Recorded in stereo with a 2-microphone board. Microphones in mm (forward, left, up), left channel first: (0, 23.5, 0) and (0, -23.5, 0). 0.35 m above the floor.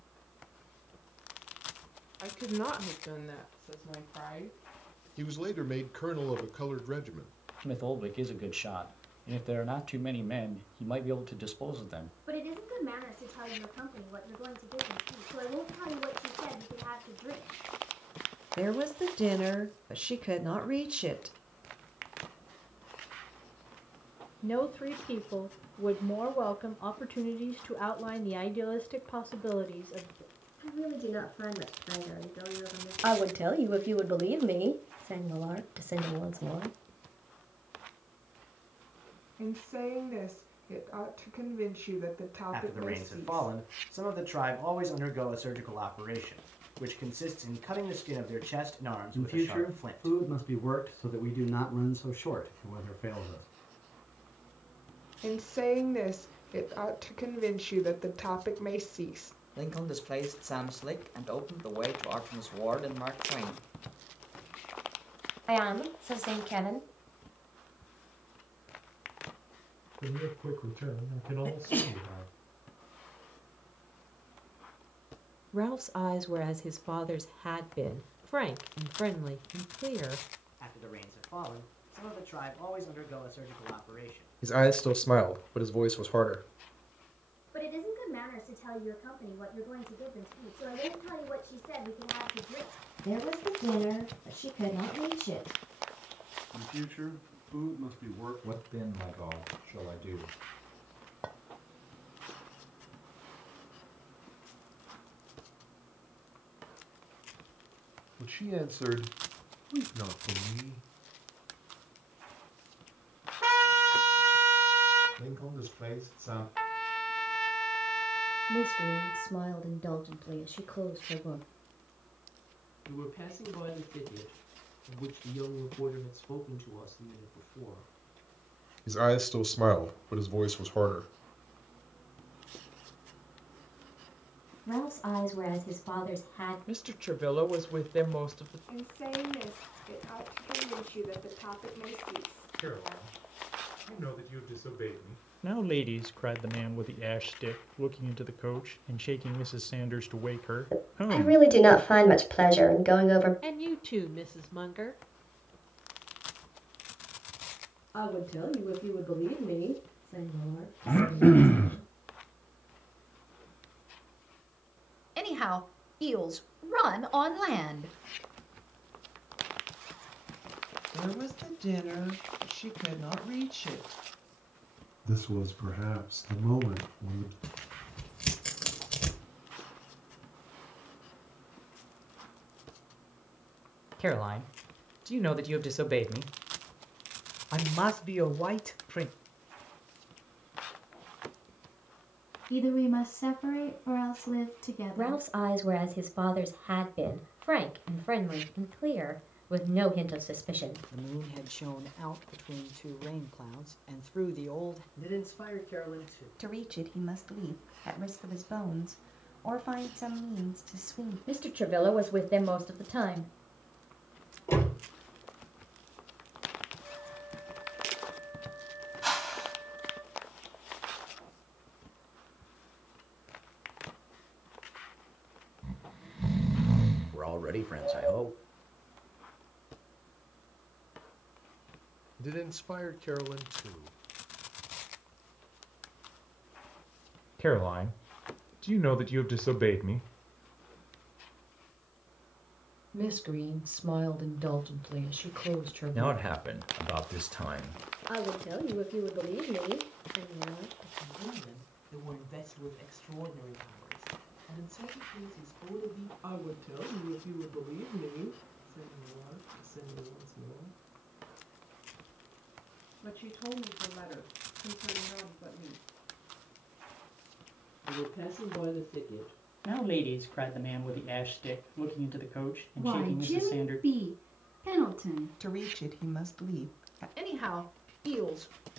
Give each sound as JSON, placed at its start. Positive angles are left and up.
{"t": 2.2, "sound": "a woman speaking", "side_deg": -20, "distance_m": 1.2}
{"t": 5.2, "sound": "a man speaking", "side_deg": 5, "distance_m": 1.1}
{"t": 7.6, "sound": "a man speaking", "side_deg": -10, "distance_m": 1.6}
{"t": 12.3, "sound": "a woman speaking", "side_deg": -60, "distance_m": 3.5}
{"t": 18.6, "sound": "a woman speaking", "side_deg": -25, "distance_m": 1.1}
{"t": 24.4, "sound": "a woman speaking", "side_deg": 35, "distance_m": 1.0}
{"t": 30.2, "sound": "a woman speaking", "side_deg": 65, "distance_m": 4.0}
{"t": 33.0, "sound": "a woman speaking", "side_deg": -50, "distance_m": 1.4}
{"t": 39.4, "sound": "a woman speaking", "side_deg": -65, "distance_m": 3.5}
{"t": 42.5, "sound": "a man speaking", "side_deg": -65, "distance_m": 2.5}
{"t": 49.1, "sound": "a man speaking", "side_deg": 60, "distance_m": 2.5}
{"t": 55.2, "sound": "a woman speaking", "side_deg": -5, "distance_m": 1.2}
{"t": 59.6, "sound": "a man speaking", "side_deg": -5, "distance_m": 1.8}
{"t": 65.5, "sound": "a woman speaking", "side_deg": -20, "distance_m": 2.0}
{"t": 70.0, "sound": "a man speaking", "side_deg": -60, "distance_m": 4.5}
{"t": 71.5, "sound": "a sneeze", "side_deg": 45, "distance_m": 1.1}
{"t": 75.5, "sound": "a woman speaking", "side_deg": -15, "distance_m": 0.9}
{"t": 80.6, "sound": "a man speaking", "side_deg": 55, "distance_m": 3.0}
{"t": 84.4, "sound": "a man speaking", "side_deg": 20, "distance_m": 1.2}
{"t": 87.5, "sound": "a woman speaking", "side_deg": 70, "distance_m": 5.0}
{"t": 93.0, "sound": "a woman speaking", "side_deg": 70, "distance_m": 3.0}
{"t": 96.5, "sound": "a man speaking", "side_deg": -40, "distance_m": 2.5}
{"t": 98.4, "sound": "a man speaking", "side_deg": -70, "distance_m": 4.0}
{"t": 101.2, "sound": "a clink", "side_deg": -30, "distance_m": 0.7}
{"t": 108.2, "sound": "a man speaking", "side_deg": -40, "distance_m": 1.2}
{"t": 113.4, "sound": "a trumpet", "side_deg": -80, "distance_m": 3.5}
{"t": 115.2, "sound": "a man speaking", "side_deg": -55, "distance_m": 4.0}
{"t": 116.5, "sound": "a trumpet", "side_deg": 10, "distance_m": 0.9}
{"t": 118.5, "sound": "a woman speaking", "side_deg": 40, "distance_m": 1.1}
{"t": 122.9, "sound": "a woman speaking", "side_deg": 60, "distance_m": 3.5}
{"t": 128.9, "sound": "a man speaking", "side_deg": 5, "distance_m": 1.4}
{"t": 134.7, "sound": "a woman speaking", "side_deg": 55, "distance_m": 2.5}
{"t": 136.7, "sound": "a woman speaking", "side_deg": -15, "distance_m": 1.1}
{"t": 138.7, "sound": "a woman speaking", "side_deg": 45, "distance_m": 3.5}
{"t": 142.6, "sound": "a man speaking", "side_deg": 75, "distance_m": 5.0}
{"t": 145.4, "sound": "a man speaking", "side_deg": 15, "distance_m": 0.8}
{"t": 150.7, "sound": "a woman speaking", "side_deg": 25, "distance_m": 2.0}
{"t": 153.4, "sound": "a woman speaking", "side_deg": 20, "distance_m": 0.9}
{"t": 157.9, "sound": "a woman speaking", "side_deg": 70, "distance_m": 3.5}
{"t": 160.9, "sound": "throat clearing", "side_deg": 40, "distance_m": 1.6}
{"t": 165.2, "sound": "a woman speaking", "side_deg": -5, "distance_m": 1.3}
{"t": 170.9, "sound": "a woman speaking", "side_deg": 0, "distance_m": 1.6}
{"t": 175.1, "sound": "a man speaking", "side_deg": -70, "distance_m": 2.5}
{"t": 177.4, "sound": "tearing paper", "side_deg": 20, "distance_m": 1.6}
{"t": 184.0, "sound": "a man speaking", "side_deg": -10, "distance_m": 1.1}
{"t": 187.5, "sound": "a man speaking", "side_deg": 20, "distance_m": 1.2}
{"t": 192.5, "sound": "a woman speaking", "side_deg": 65, "distance_m": 3.0}
{"t": 195.0, "sound": "a woman speaking", "side_deg": -40, "distance_m": 1.5}
{"t": 200.9, "sound": "a man speaking", "side_deg": 15, "distance_m": 0.9}
{"t": 205.0, "sound": "a man speaking", "side_deg": 65, "distance_m": 4.5}
{"t": 206.4, "sound": "a woman speaking", "side_deg": -20, "distance_m": 2.0}
{"t": 211.3, "sound": "a woman speaking", "side_deg": -35, "distance_m": 1.1}
{"t": 214.5, "sound": "a door slam", "side_deg": 75, "distance_m": 5.5}
{"t": 216.8, "sound": "a flute", "side_deg": -65, "distance_m": 4.0}
{"t": 219.0, "sound": "a whoosh", "side_deg": 0, "distance_m": 2.0}
{"t": 225.6, "sound": "snoring", "side_deg": -5, "distance_m": 1.3}
{"t": 227.1, "sound": "a man speaking", "side_deg": -20, "distance_m": 1.0}
{"t": 232.2, "sound": "a man speaking", "side_deg": -15, "distance_m": 0.9}
{"t": 237.4, "sound": "a man speaking", "side_deg": 25, "distance_m": 0.9}
{"t": 242.9, "sound": "a woman speaking", "side_deg": -35, "distance_m": 1.6}
{"t": 245.9, "sound": "a man speaking", "side_deg": -25, "distance_m": 1.2}
{"t": 248.1, "sound": "a woman speaking", "side_deg": -30, "distance_m": 1.1}
{"t": 251.0, "sound": "a woman speaking", "side_deg": 10, "distance_m": 2.5}
{"t": 256.2, "sound": "a woman speaking", "side_deg": -60, "distance_m": 3.0}
{"t": 263.0, "sound": "a woman speaking", "side_deg": 55, "distance_m": 6.0}
{"t": 267.9, "sound": "a woman speaking", "side_deg": 75, "distance_m": 4.0}
{"t": 269.6, "sound": "a man speaking", "side_deg": 45, "distance_m": 2.5}
{"t": 272.8, "sound": "a woman speaking", "side_deg": -50, "distance_m": 3.0}
{"t": 275.4, "sound": "a woman speaking", "side_deg": 10, "distance_m": 1.9}
{"t": 277.2, "sound": "a woman speaking", "side_deg": -5, "distance_m": 1.3}